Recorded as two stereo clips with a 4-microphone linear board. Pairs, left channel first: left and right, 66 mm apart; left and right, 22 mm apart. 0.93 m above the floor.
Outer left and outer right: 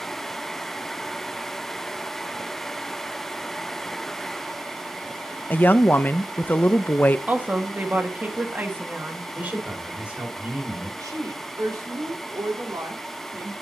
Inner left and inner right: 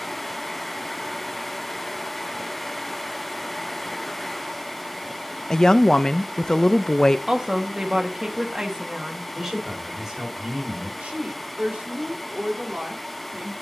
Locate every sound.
5.5 s a woman speaking: 30° left (ahead or behind), 0.5 m
7.3 s a woman speaking: 25° right (ahead or behind), 1.5 m
9.3 s a man speaking: 25° right (ahead or behind), 4 m
11.0 s a woman speaking: 75° right (ahead or behind), 3 m